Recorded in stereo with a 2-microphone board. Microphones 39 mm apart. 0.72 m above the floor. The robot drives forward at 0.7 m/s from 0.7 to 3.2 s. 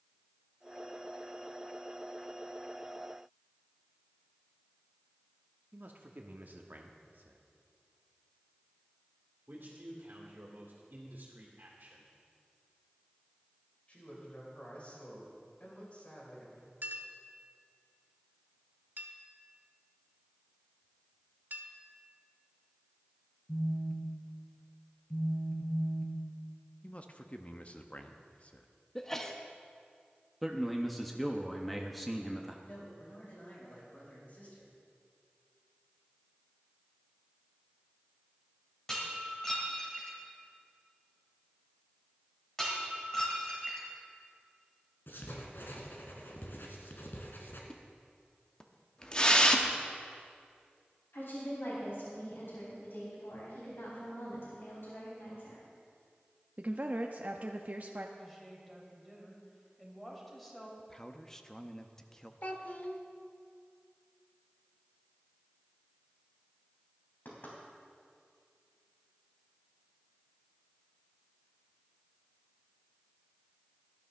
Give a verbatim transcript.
You must forgive me, Missus Brand, I said. Which do you count your most indiscreet action? She lifted up her eyes slowly and looked sadly at me. You must forgive me, Missus Brand, I said. Certainly Missus Gilroy may have seen him at the... No, Bernard and I are like brother and sister. How she did like this when we entered the day before, he could not for a moment fail to recognize her. The Confederates, after the fierce fight, shaved after dinner and washed his scalp. Powder strong enough to kill. Pepe.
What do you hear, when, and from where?
5.7 s a man speaking: 55° right (ahead or behind), 1.0 m
9.5 s a man speaking: 60° right (ahead or behind), 2.5 m
13.9 s a man speaking: 40° left (ahead or behind), 4 m
16.8 s a clink: 60° right (ahead or behind), 1.0 m
23.5 s a phone buzzing: 30° left (ahead or behind), 1.1 m
26.8 s a man speaking: 40° left (ahead or behind), 0.8 m
28.9 s a sneeze: 10° left (ahead or behind), 0.6 m
30.4 s a man speaking: centre (ahead or behind), 0.7 m
32.7 s a man speaking: 50° left (ahead or behind), 4.5 m
38.9 s breaking glass: 15° left (ahead or behind), 2.5 m
45.1 s writing: 70° left (ahead or behind), 1.8 m
47.7 s a splash: 25° left (ahead or behind), 0.9 m
51.1 s a woman speaking: 75° left (ahead or behind), 4 m
56.6 s a woman speaking: 45° right (ahead or behind), 0.6 m
58.2 s a woman speaking: 5° left (ahead or behind), 3 m
60.8 s a man speaking: 15° left (ahead or behind), 0.7 m
62.4 s a child speaking: 45° left (ahead or behind), 1.2 m
67.2 s knocking: 60° left (ahead or behind), 3 m